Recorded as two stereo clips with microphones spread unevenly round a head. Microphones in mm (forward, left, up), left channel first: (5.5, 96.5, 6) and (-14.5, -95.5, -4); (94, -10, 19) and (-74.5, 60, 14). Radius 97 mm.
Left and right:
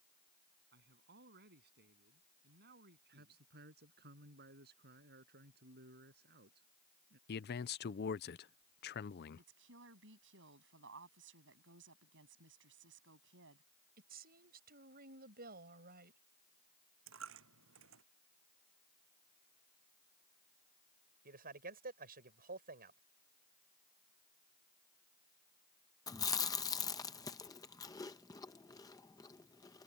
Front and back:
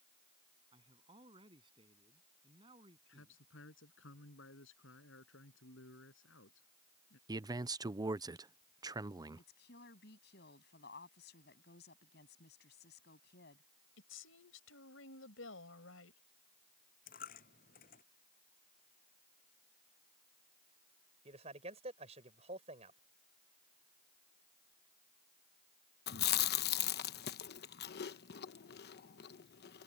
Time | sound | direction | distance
0.7 | a man speaking | 135° right | ?
3.1 | a man speaking | 55° right | ?
7.3 | a man speaking | 95° left | ?
9.4 | a woman speaking | 65° right | ?
14.0 | a woman speaking | 50° right | ?
17.1 | a dropped coin | 70° right | ?
21.2 | a man speaking | 140° right | ?
26.1 | chewing | 10° left | ?